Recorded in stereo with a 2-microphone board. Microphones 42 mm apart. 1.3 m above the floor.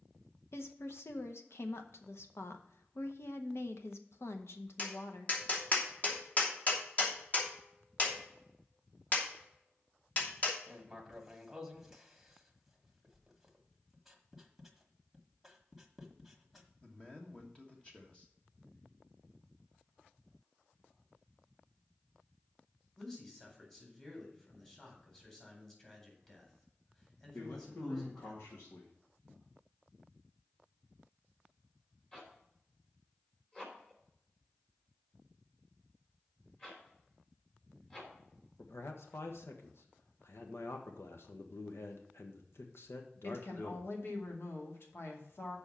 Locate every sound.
0.5 s a woman speaking: 80° left, 1.2 m
4.8 s tapping: 35° left (ahead or behind), 2.5 m
10.7 s writing: 5° right (ahead or behind), 1.4 m
16.8 s a man speaking: 25° left (ahead or behind), 1.4 m
23.0 s a man speaking: 20° left (ahead or behind), 4 m
27.3 s a man speaking: 85° left, 1.9 m
32.1 s a zipper: 25° left (ahead or behind), 3 m
38.6 s a man speaking: 70° left (ahead or behind), 1.1 m
43.2 s a woman speaking: 65° left (ahead or behind), 2 m